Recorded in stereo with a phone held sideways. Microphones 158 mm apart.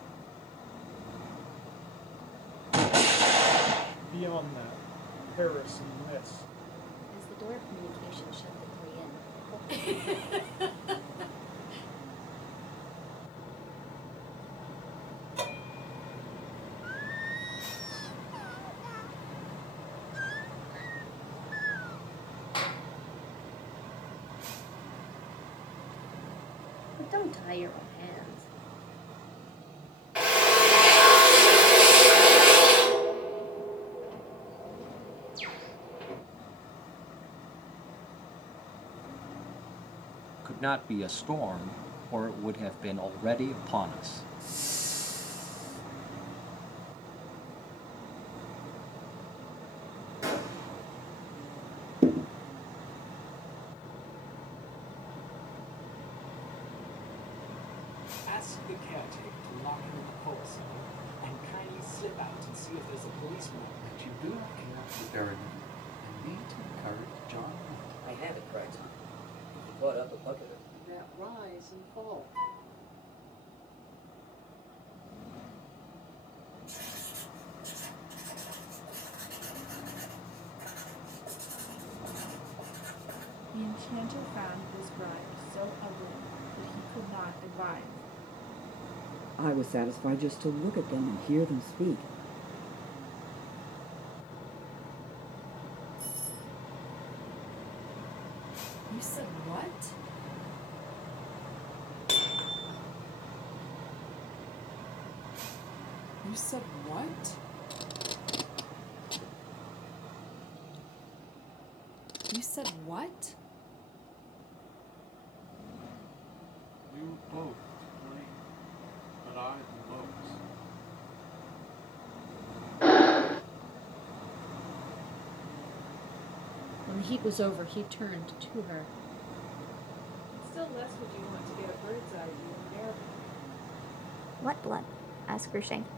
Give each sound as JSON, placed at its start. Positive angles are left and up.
{"t": 2.7, "sound": "an explosion", "side_deg": -40, "distance_m": 1.3}
{"t": 4.1, "sound": "a man speaking", "side_deg": 40, "distance_m": 1.0}
{"t": 7.1, "sound": "a woman speaking", "side_deg": 0, "distance_m": 3.0}
{"t": 9.7, "sound": "a giggle", "side_deg": -55, "distance_m": 4.0}
{"t": 15.4, "sound": "a bell", "side_deg": -40, "distance_m": 1.0}
{"t": 16.8, "sound": "singing", "side_deg": 5, "distance_m": 0.7}
{"t": 22.5, "sound": "a clap", "side_deg": 30, "distance_m": 1.2}
{"t": 27.0, "sound": "a woman speaking", "side_deg": 60, "distance_m": 2.0}
{"t": 30.1, "sound": "a drill", "side_deg": -5, "distance_m": 2.5}
{"t": 35.4, "sound": "a bird", "side_deg": -65, "distance_m": 2.5}
{"t": 40.5, "sound": "a man speaking", "side_deg": -5, "distance_m": 0.8}
{"t": 44.4, "sound": "a whoosh", "side_deg": -70, "distance_m": 5.0}
{"t": 50.2, "sound": "a gunshot", "side_deg": -20, "distance_m": 2.5}
{"t": 52.0, "sound": "a thud", "side_deg": -45, "distance_m": 1.0}
{"t": 58.3, "sound": "a man speaking", "side_deg": 55, "distance_m": 2.0}
{"t": 63.8, "sound": "a man speaking", "side_deg": -80, "distance_m": 5.0}
{"t": 68.0, "sound": "a man speaking", "side_deg": -70, "distance_m": 5.5}
{"t": 70.7, "sound": "a woman speaking", "side_deg": -70, "distance_m": 5.5}
{"t": 72.3, "sound": "a flute", "side_deg": 0, "distance_m": 2.0}
{"t": 76.7, "sound": "writing", "side_deg": -80, "distance_m": 4.0}
{"t": 83.5, "sound": "a woman speaking", "side_deg": -60, "distance_m": 1.6}
{"t": 89.4, "sound": "a woman speaking", "side_deg": -65, "distance_m": 0.6}
{"t": 96.0, "sound": "a doorbell", "side_deg": -75, "distance_m": 4.0}
{"t": 98.9, "sound": "a woman speaking", "side_deg": 10, "distance_m": 3.5}
{"t": 102.1, "sound": "hammering", "side_deg": 40, "distance_m": 2.0}
{"t": 106.2, "sound": "a woman speaking", "side_deg": 25, "distance_m": 1.7}
{"t": 107.7, "sound": "tape being pulled", "side_deg": 30, "distance_m": 0.6}
{"t": 112.3, "sound": "a woman speaking", "side_deg": -5, "distance_m": 1.3}
{"t": 116.9, "sound": "a woman speaking", "side_deg": -65, "distance_m": 5.0}
{"t": 122.8, "sound": "breathing", "side_deg": 10, "distance_m": 0.8}
{"t": 126.9, "sound": "a woman speaking", "side_deg": -35, "distance_m": 1.1}
{"t": 130.3, "sound": "a woman speaking", "side_deg": -40, "distance_m": 3.0}
{"t": 134.4, "sound": "a woman speaking", "side_deg": -10, "distance_m": 0.6}